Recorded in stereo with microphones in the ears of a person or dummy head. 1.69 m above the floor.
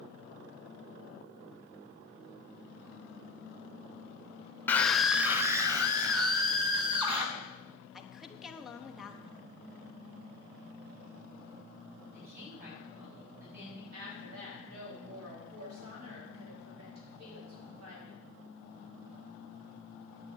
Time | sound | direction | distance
4.7 | a scream | 15° left (ahead or behind) | 0.6 m
7.9 | a woman speaking | centre (ahead or behind) | 1.3 m
12.1 | a woman speaking | 45° right (ahead or behind) | 6.5 m
13.9 | a woman speaking | 85° right | 4.5 m